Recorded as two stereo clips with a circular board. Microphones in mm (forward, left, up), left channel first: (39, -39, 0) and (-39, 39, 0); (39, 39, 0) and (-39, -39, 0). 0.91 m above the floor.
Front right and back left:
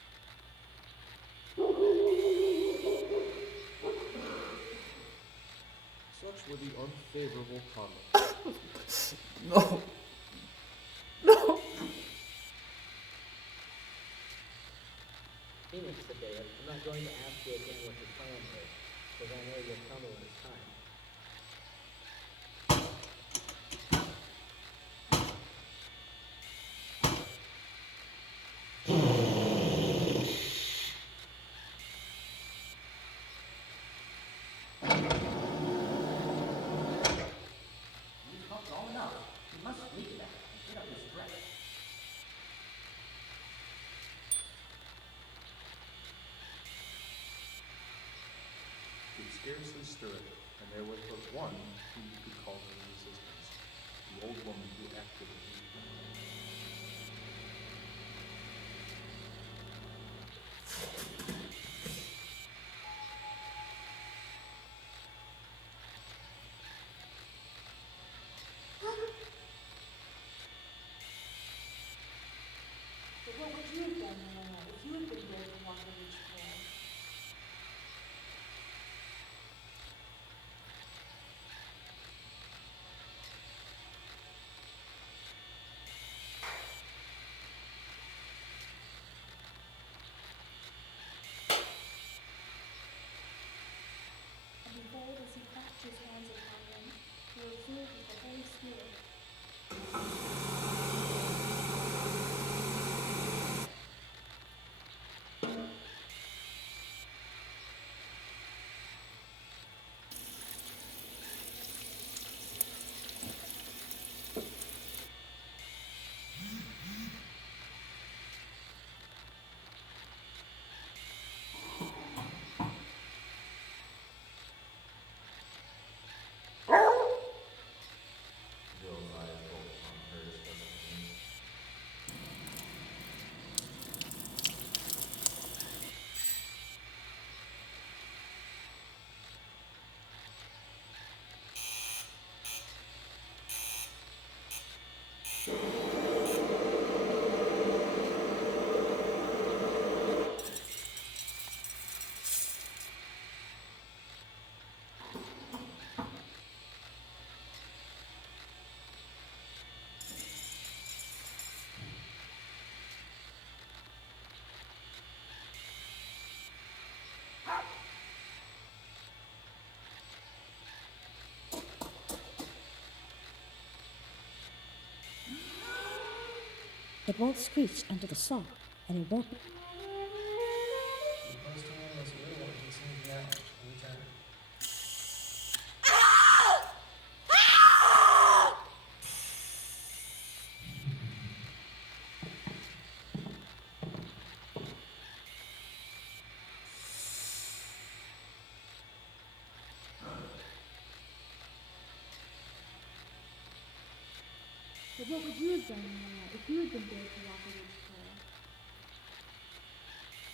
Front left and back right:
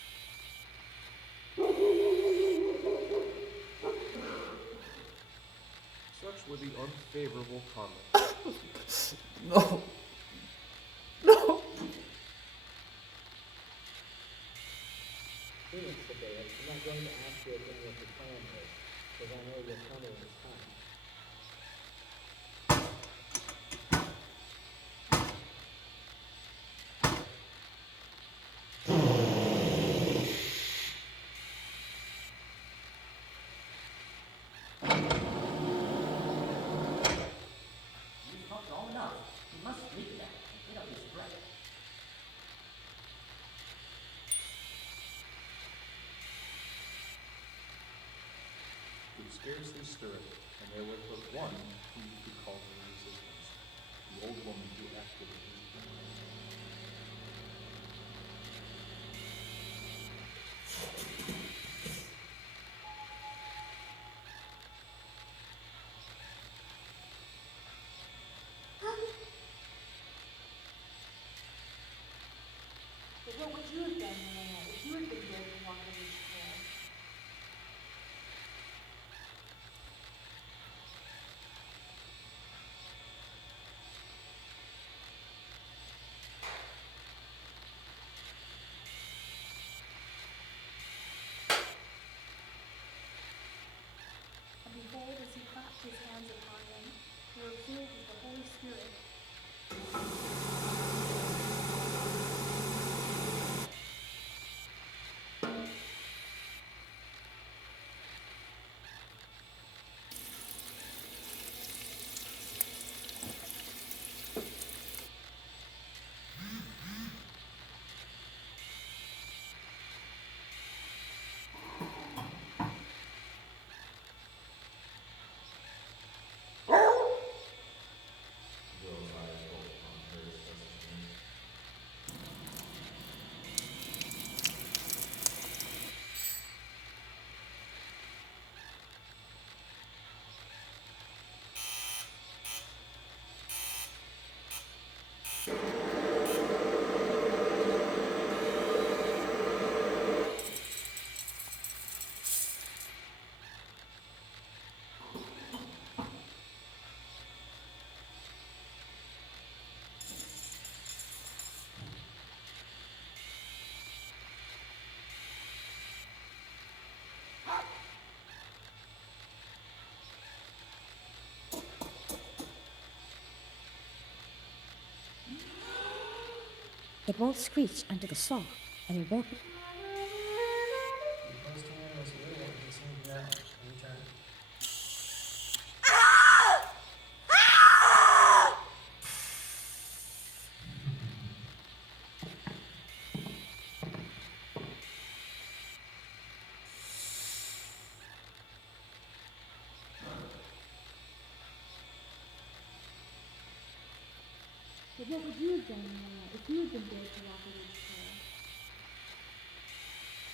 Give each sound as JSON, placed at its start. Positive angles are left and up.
{"t": 1.6, "sound": "a dog barking", "azimuth_deg": -90, "distance_m": 6.0}
{"t": 4.0, "sound": "a cough", "azimuth_deg": -100, "distance_m": 6.5}
{"t": 6.1, "sound": "a man speaking", "azimuth_deg": -55, "distance_m": 1.6}
{"t": 8.1, "sound": "crying", "azimuth_deg": 180, "distance_m": 0.8}
{"t": 11.7, "sound": "a microwave", "azimuth_deg": -145, "distance_m": 1.3}
{"t": 15.7, "sound": "a man speaking", "azimuth_deg": -140, "distance_m": 3.0}
{"t": 22.7, "sound": "a door slam", "azimuth_deg": -25, "distance_m": 1.1}
{"t": 28.9, "sound": "a drill", "azimuth_deg": -75, "distance_m": 7.5}
{"t": 34.8, "sound": "a sliding door", "azimuth_deg": -95, "distance_m": 3.0}
{"t": 38.2, "sound": "a man speaking", "azimuth_deg": -95, "distance_m": 6.5}
{"t": 44.3, "sound": "a bicycle bell", "azimuth_deg": -90, "distance_m": 3.0}
{"t": 49.1, "sound": "a man speaking", "azimuth_deg": -100, "distance_m": 3.5}
{"t": 55.7, "sound": "a microwave", "azimuth_deg": -90, "distance_m": 2.5}
{"t": 60.4, "sound": "tape being pulled", "azimuth_deg": -130, "distance_m": 7.5}
{"t": 62.8, "sound": "a bell", "azimuth_deg": -80, "distance_m": 9.0}
{"t": 68.8, "sound": "a gasp", "azimuth_deg": -90, "distance_m": 5.0}
{"t": 73.3, "sound": "a woman speaking", "azimuth_deg": -75, "distance_m": 4.0}
{"t": 79.8, "sound": "tearing paper", "azimuth_deg": -85, "distance_m": 2.0}
{"t": 86.4, "sound": "a clap", "azimuth_deg": -125, "distance_m": 8.0}
{"t": 91.5, "sound": "a clap", "azimuth_deg": -40, "distance_m": 1.5}
{"t": 94.7, "sound": "a woman speaking", "azimuth_deg": -55, "distance_m": 3.0}
{"t": 99.7, "sound": "a hair dryer", "azimuth_deg": 90, "distance_m": 1.2}
{"t": 105.4, "sound": "a snare drum", "azimuth_deg": -70, "distance_m": 3.0}
{"t": 110.1, "sound": "frying", "azimuth_deg": 135, "distance_m": 0.8}
{"t": 116.2, "sound": "a phone buzzing", "azimuth_deg": -55, "distance_m": 8.5}
{"t": 121.5, "sound": "a drawer", "azimuth_deg": -30, "distance_m": 1.3}
{"t": 126.7, "sound": "a dog barking", "azimuth_deg": -120, "distance_m": 2.0}
{"t": 128.7, "sound": "a man speaking", "azimuth_deg": -130, "distance_m": 5.5}
{"t": 132.1, "sound": "dripping", "azimuth_deg": -80, "distance_m": 1.4}
{"t": 136.1, "sound": "a doorbell", "azimuth_deg": -110, "distance_m": 2.0}
{"t": 141.6, "sound": "a doorbell", "azimuth_deg": -55, "distance_m": 4.0}
{"t": 145.5, "sound": "boiling", "azimuth_deg": -45, "distance_m": 8.0}
{"t": 150.4, "sound": "a dropped coin", "azimuth_deg": -145, "distance_m": 1.0}
{"t": 155.0, "sound": "a drawer", "azimuth_deg": -165, "distance_m": 2.0}
{"t": 160.0, "sound": "a dropped coin", "azimuth_deg": -105, "distance_m": 6.5}
{"t": 161.8, "sound": "an explosion", "azimuth_deg": -65, "distance_m": 7.0}
{"t": 167.4, "sound": "a dog barking", "azimuth_deg": -120, "distance_m": 2.5}
{"t": 171.5, "sound": "running footsteps", "azimuth_deg": -140, "distance_m": 1.8}
{"t": 175.3, "sound": "a gasp", "azimuth_deg": -120, "distance_m": 6.5}
{"t": 177.1, "sound": "a woman speaking", "azimuth_deg": -45, "distance_m": 0.5}
{"t": 179.4, "sound": "a flute", "azimuth_deg": -65, "distance_m": 4.0}
{"t": 181.2, "sound": "a man speaking", "azimuth_deg": -95, "distance_m": 5.5}
{"t": 183.0, "sound": "a camera shutter", "azimuth_deg": -110, "distance_m": 2.5}
{"t": 185.8, "sound": "a scream", "azimuth_deg": 110, "distance_m": 1.0}
{"t": 189.0, "sound": "a hiss", "azimuth_deg": -45, "distance_m": 3.5}
{"t": 190.6, "sound": "laughter", "azimuth_deg": -55, "distance_m": 4.0}
{"t": 192.2, "sound": "footsteps", "azimuth_deg": -55, "distance_m": 6.0}
{"t": 196.7, "sound": "a hiss", "azimuth_deg": -110, "distance_m": 3.0}
{"t": 200.0, "sound": "breathing", "azimuth_deg": -105, "distance_m": 7.0}
{"t": 205.0, "sound": "a woman speaking", "azimuth_deg": -165, "distance_m": 2.5}